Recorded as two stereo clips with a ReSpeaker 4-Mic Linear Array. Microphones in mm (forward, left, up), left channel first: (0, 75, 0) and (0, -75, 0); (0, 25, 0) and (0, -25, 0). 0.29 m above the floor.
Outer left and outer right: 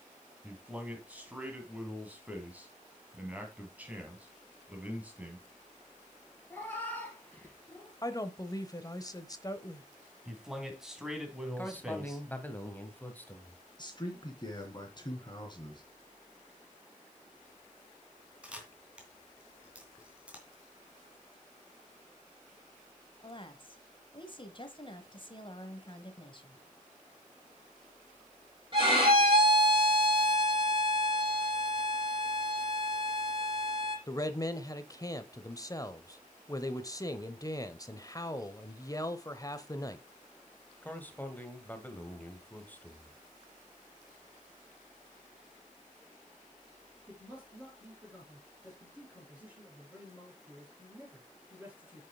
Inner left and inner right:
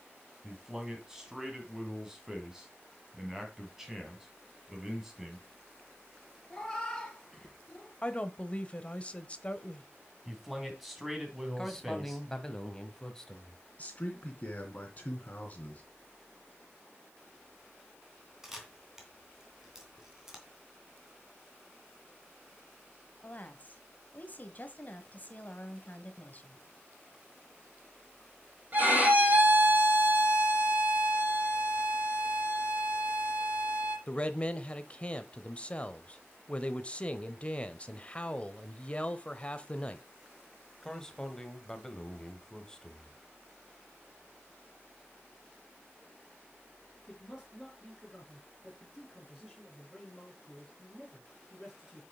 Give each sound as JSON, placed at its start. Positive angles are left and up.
{"t": 0.4, "sound": "a man speaking", "side_deg": -10, "distance_m": 2.5}
{"t": 6.5, "sound": "a cat meowing", "side_deg": 15, "distance_m": 3.0}
{"t": 8.0, "sound": "a woman speaking", "side_deg": 25, "distance_m": 1.0}
{"t": 10.2, "sound": "a man speaking", "side_deg": 0, "distance_m": 3.0}
{"t": 11.6, "sound": "a man speaking", "side_deg": 10, "distance_m": 1.7}
{"t": 13.8, "sound": "a man speaking", "side_deg": 30, "distance_m": 3.0}
{"t": 18.4, "sound": "a camera shutter", "side_deg": -10, "distance_m": 2.5}
{"t": 23.2, "sound": "a woman speaking", "side_deg": 35, "distance_m": 1.4}
{"t": 28.7, "sound": "a violin", "side_deg": -35, "distance_m": 5.5}
{"t": 34.1, "sound": "a man speaking", "side_deg": 25, "distance_m": 0.9}
{"t": 40.8, "sound": "a man speaking", "side_deg": 15, "distance_m": 1.5}
{"t": 47.1, "sound": "a man speaking", "side_deg": -10, "distance_m": 4.0}